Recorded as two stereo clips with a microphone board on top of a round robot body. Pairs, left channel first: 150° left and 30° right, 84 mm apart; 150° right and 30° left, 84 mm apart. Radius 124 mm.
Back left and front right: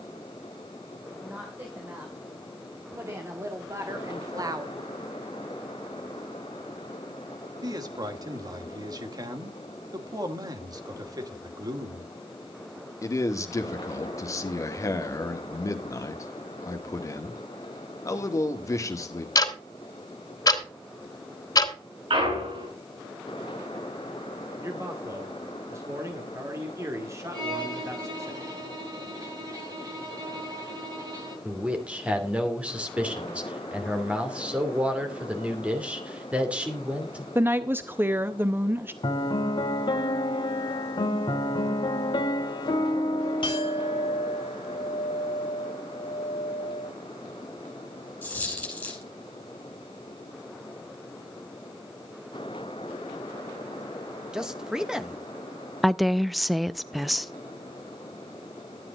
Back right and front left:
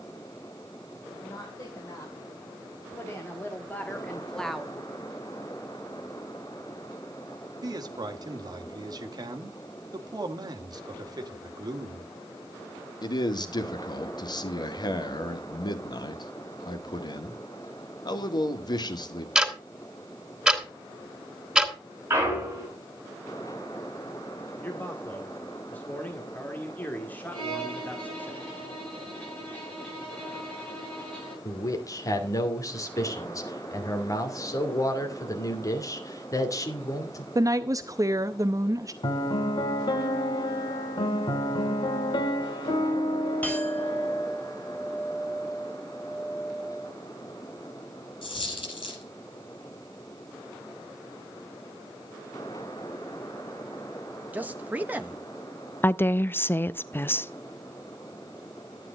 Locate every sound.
1.1 s a woman speaking: 100° right, 3.5 m; by 4.8 s 55° right, 1.1 m
7.6 s a man speaking: straight ahead, 1.9 m
13.0 s a man speaking: 170° right, 2.0 m
19.4 s ticking: 110° left, 2.5 m
22.1 s a clunk: 30° right, 5.5 m
24.6 s a man speaking: 80° right, 2.0 m
27.3 s a violin: 75° right, 7 m
31.4 s a man speaking: 105° right, 3 m
37.4 s a woman speaking: 20° left, 0.8 m
39.0 s a piano: straight behind, 1.3 m
43.4 s a clink: 140° left, 2.0 m
48.2 s a dropped coin: 140° right, 5 m
54.3 s a man speaking: 35° left, 1.0 m
55.8 s a woman speaking: 120° right, 0.5 m